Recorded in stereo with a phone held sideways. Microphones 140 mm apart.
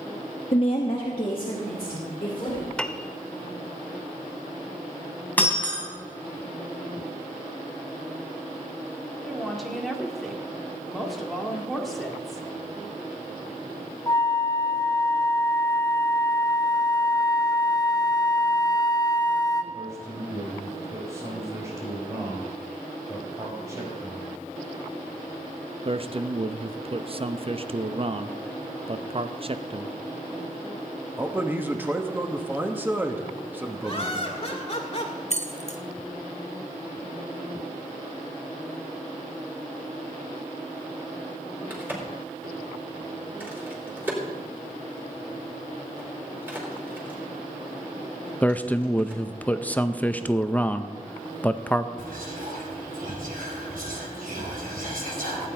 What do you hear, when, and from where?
0.5 s a woman speaking: 40° left (ahead or behind), 1.0 m; by 2.7 s 35° left (ahead or behind), 2.5 m
2.8 s a piano: 5° left (ahead or behind), 0.6 m
5.4 s breaking glass: 10° left (ahead or behind), 4.5 m
9.2 s a woman speaking: centre (ahead or behind), 2 m
14.1 s a flute: 25° left (ahead or behind), 0.9 m
19.7 s a man speaking: 20° right (ahead or behind), 4 m
25.9 s a man speaking: 40° right (ahead or behind), 0.6 m
31.2 s a man speaking: 15° right (ahead or behind), 1.3 m
33.8 s laughter: 40° left (ahead or behind), 1.6 m
35.3 s keys jangling: 50° left (ahead or behind), 0.7 m
41.7 s a crack: 15° right (ahead or behind), 3.5 m
48.4 s a man speaking: 10° left (ahead or behind), 0.6 m
52.0 s whispering: 80° right, 4.5 m